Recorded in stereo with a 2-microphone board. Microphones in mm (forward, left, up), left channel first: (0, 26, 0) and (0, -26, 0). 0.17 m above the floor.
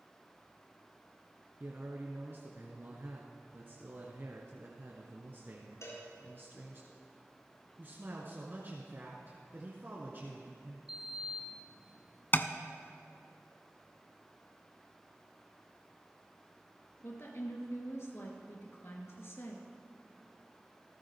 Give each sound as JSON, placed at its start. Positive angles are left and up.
{"t": 1.6, "sound": "a man speaking", "side_deg": -45, "distance_m": 1.9}
{"t": 5.8, "sound": "a cowbell", "side_deg": 65, "distance_m": 5.0}
{"t": 7.8, "sound": "a man speaking", "side_deg": -40, "distance_m": 1.9}
{"t": 10.9, "sound": "a sliding door", "side_deg": -10, "distance_m": 2.5}
{"t": 12.3, "sound": "tapping", "side_deg": 45, "distance_m": 0.7}
{"t": 17.0, "sound": "a woman speaking", "side_deg": 55, "distance_m": 3.0}